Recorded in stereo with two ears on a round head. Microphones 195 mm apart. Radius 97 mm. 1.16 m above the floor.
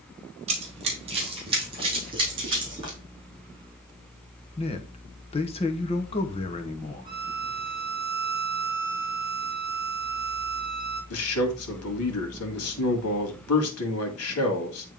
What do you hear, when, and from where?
0.5 s running footsteps: 30° right (ahead or behind), 1.8 m; by 3.0 s 25° right (ahead or behind), 4.5 m
4.6 s a man speaking: 25° left (ahead or behind), 0.8 m
7.0 s a violin: 20° right (ahead or behind), 3.5 m
11.1 s a man speaking: 80° left, 2.0 m